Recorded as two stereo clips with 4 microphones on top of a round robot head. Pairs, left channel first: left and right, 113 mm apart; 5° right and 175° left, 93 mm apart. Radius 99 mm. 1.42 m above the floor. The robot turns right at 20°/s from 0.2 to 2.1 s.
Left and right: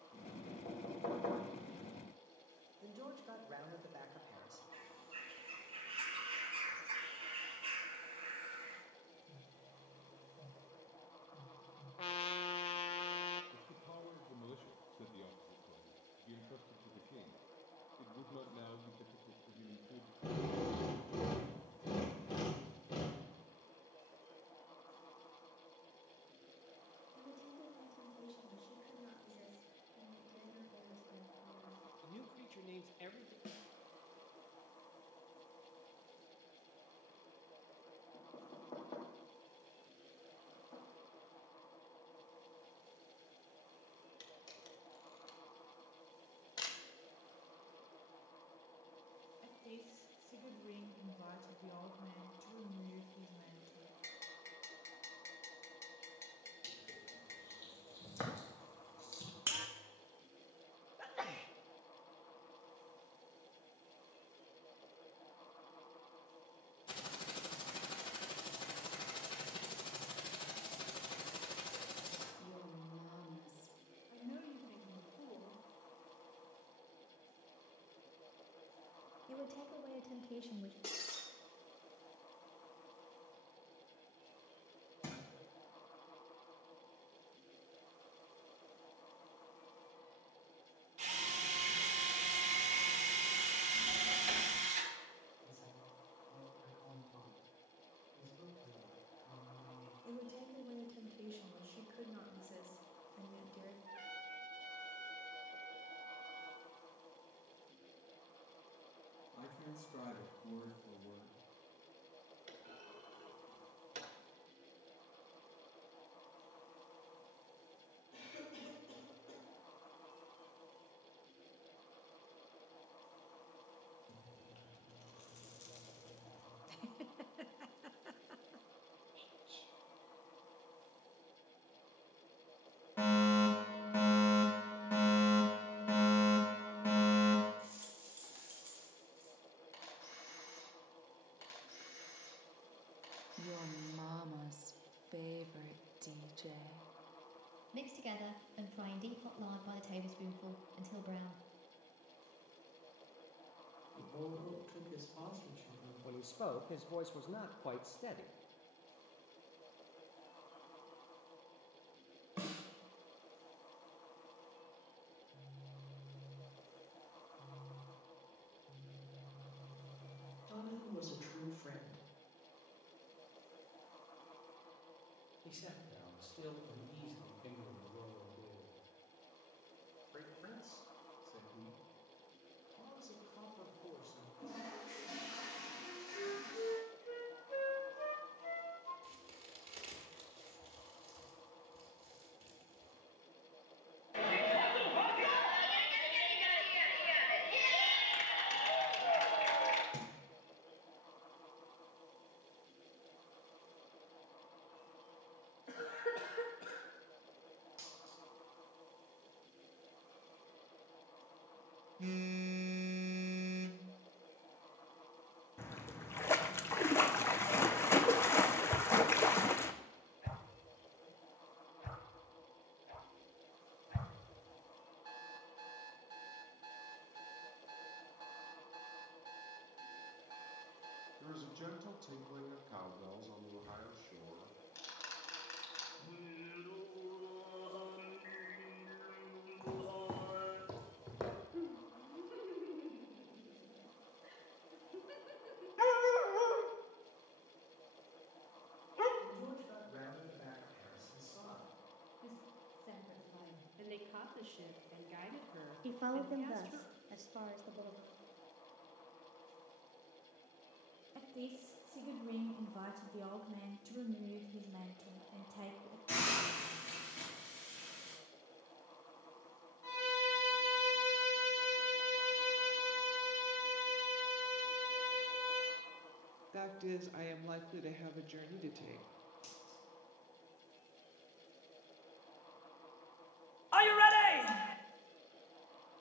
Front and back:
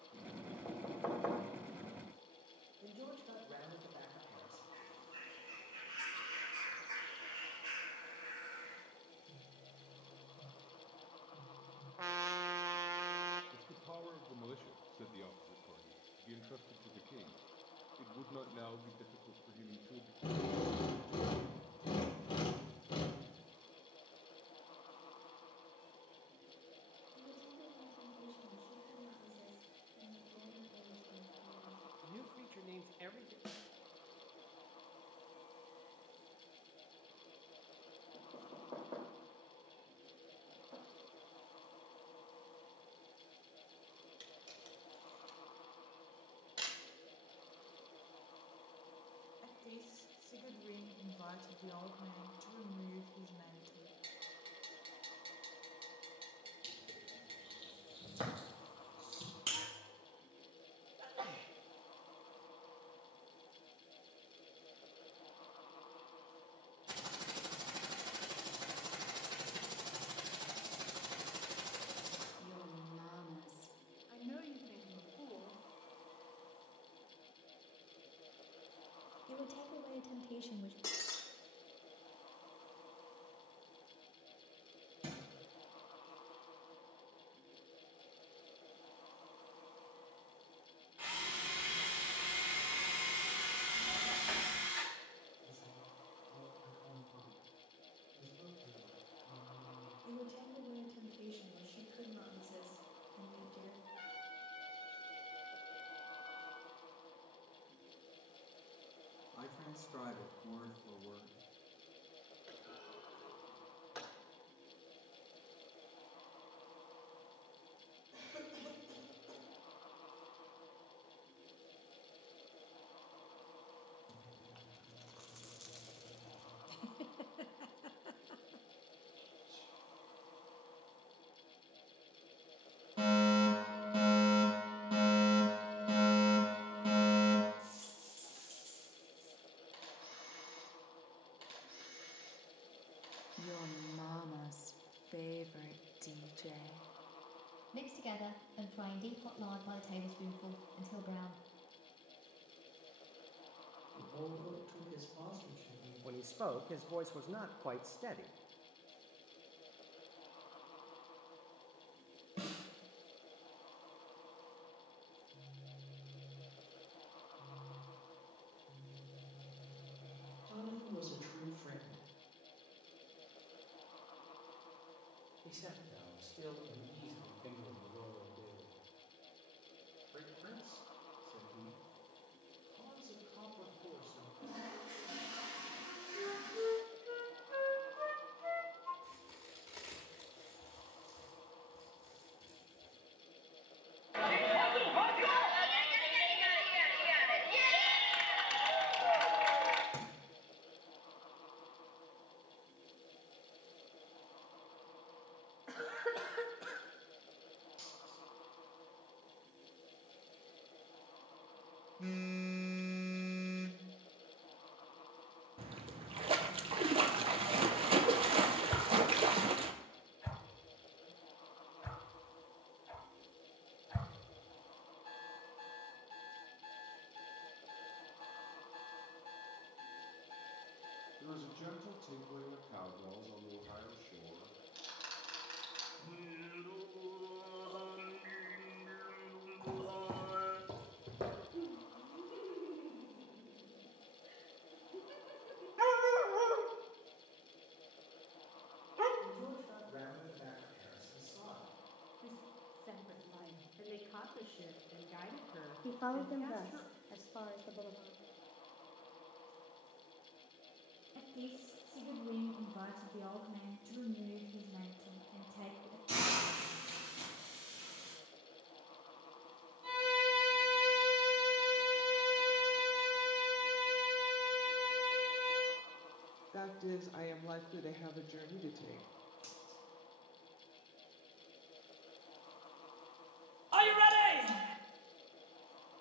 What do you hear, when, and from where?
0.5 s knocking: 75° left, 3 m; by 1.4 s 95° left, 3 m
2.8 s a man speaking: 145° right, 1.6 m
4.7 s a bird: 130° right, 1.6 m
9.1 s a phone buzzing: 150° left, 5.5 m
12.0 s a trumpet: 125° left, 0.5 m
13.5 s a man speaking: 80° left, 0.6 m
20.2 s a drill: 25° left, 0.8 m
27.1 s a woman speaking: 175° right, 4 m
32.0 s a man speaking: 105° left, 1.0 m
33.5 s a snare drum: 85° left, 0.8 m
38.1 s knocking: 140° left, 2.5 m
44.2 s a camera shutter: 145° left, 1.2 m
49.4 s a woman speaking: 45° left, 1.3 m
54.0 s a bell: 155° left, 1.1 m
56.6 s crushing: 155° left, 2.5 m
59.5 s a buzzer: 155° right, 1.1 m
61.0 s a sneeze: 175° right, 0.7 m
66.9 s typing on a keyboard: 135° left, 1.8 m
72.4 s a woman speaking: 95° left, 2.5 m
74.1 s a woman speaking: 75° left, 1.6 m
79.3 s a woman speaking: 5° left, 0.9 m
80.8 s breaking glass: 40° left, 1.1 m
85.0 s a thud: 155° left, 3 m
91.0 s a drill: 105° right, 1.2 m
95.4 s a man speaking: 165° left, 5 m
100.0 s a woman speaking: 160° right, 2 m
103.8 s a trumpet: 60° right, 0.8 m
109.3 s a man speaking: 55° left, 2 m
112.5 s a clunk: 95° right, 1.5 m
118.1 s a cough: 125° left, 4 m
124.1 s chewing: 90° left, 1.5 m
126.7 s a giggle: 5° right, 0.6 m
129.2 s whispering: 130° right, 1.6 m
133.0 s a fire alarm: 160° left, 3.5 m
137.6 s a rattle: 165° right, 2.5 m
139.7 s a camera shutter: 155° left, 3 m
143.4 s a woman speaking: 45° right, 0.5 m
147.7 s a woman speaking: 50° right, 1.0 m
153.9 s a woman speaking: 165° left, 3.5 m
156.0 s a man speaking: 120° left, 0.7 m
162.4 s a snare drum: 160° right, 2.5 m
165.1 s a phone buzzing: 165° right, 2 m
170.5 s a woman speaking: 160° left, 4 m
175.4 s a man speaking: 135° left, 3 m
180.1 s a man speaking: 150° left, 3 m
184.4 s a toilet flushing: 145° left, 4 m
185.8 s a flute: 110° left, 2.5 m
189.0 s a crack: 115° right, 1.5 m
194.1 s a shout: 100° left, 2.5 m
199.9 s a thud: 60° left, 1.8 m
205.7 s a cough: 90° left, 1.5 m
207.8 s a dropped coin: 145° right, 1.2 m
212.0 s a phone buzzing: 95° right, 0.7 m
215.6 s a splash: 160° left, 0.6 m
218.7 s a whoosh: 60° left, 3 m
225.1 s an alarm clock: 135° right, 0.8 m
231.2 s a man speaking: 140° right, 1.8 m
233.6 s ticking: 155° left, 1.8 m
236.0 s singing: 110° left, 1.1 m
239.6 s footsteps: 160° left, 4 m; by 241.3 s straight behind, 4 m
241.5 s laughter: 175° right, 4 m
245.8 s a dog barking: 140° left, 1.1 m
249.2 s a man speaking: 145° left, 5.5 m
252.2 s a woman speaking: 110° left, 2.5 m
253.8 s a woman speaking: 75° right, 0.9 m
255.8 s a woman speaking: 70° right, 0.7 m
261.1 s a woman speaking: 145° right, 1.1 m
266.1 s a hiss: 165° left, 5 m
269.8 s a violin: 155° left, 3 m
276.5 s a woman speaking: 60° right, 0.8 m
279.4 s a dropped coin: 110° left, 2 m
283.7 s a shout: 165° left, 1.2 m